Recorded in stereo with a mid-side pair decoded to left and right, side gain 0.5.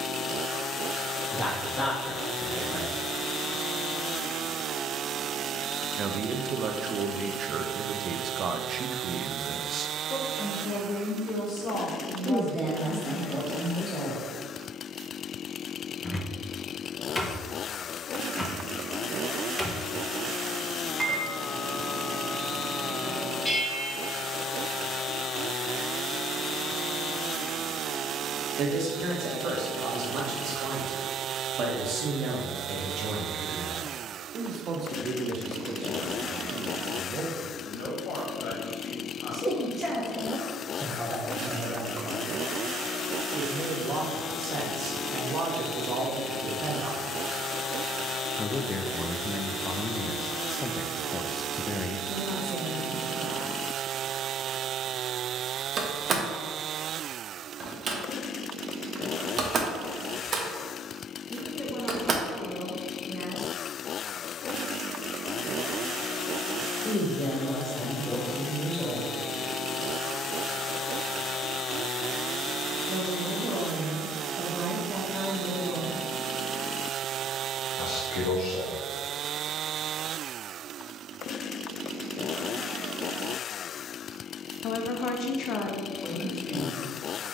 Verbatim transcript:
nggak bisa. Now the intellectual nature imitates God chiefly in this. Their disappearance at first caused much disquiet, but it was soon known that they had joined the community. Who was supposed to be the No part of that. Seeing Chad, it made logical sense, and logic was all that could depend on. I would therefore recommend the following list, subject, of course, to vary. However hard you try,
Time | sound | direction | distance
1.3 | a man speaking | 30° left | 2.0 m
6.0 | a man speaking | 50° right | 0.5 m
10.1 | a woman speaking | 55° left | 1.2 m
12.2 | a woman speaking | 10° right | 1.9 m
16.0 | a cupboard door | 15° left | 0.7 m
21.0 | a microwave | 10° right | 0.9 m
23.4 | a bell | 15° left | 1.0 m
28.6 | a man speaking | 65° right | 1.2 m
34.3 | a man speaking | 50° right | 0.8 m
37.6 | a man speaking | 70° left | 1.3 m
39.3 | a man speaking | straight ahead | 0.9 m
43.3 | a man speaking | 45° right | 1.2 m
48.4 | a man speaking | 30° left | 0.5 m
52.1 | a woman speaking | 60° right | 1.1 m
55.8 | a door slam | 40° right | 0.8 m
61.3 | a woman speaking | 5° left | 1.1 m
66.8 | a woman speaking | 20° left | 2.0 m
72.9 | a woman speaking | 45° right | 1.7 m
77.8 | a man speaking | 65° left | 0.8 m
84.6 | a woman speaking | 60° left | 0.7 m
86.0 | a man speaking | 20° left | 1.9 m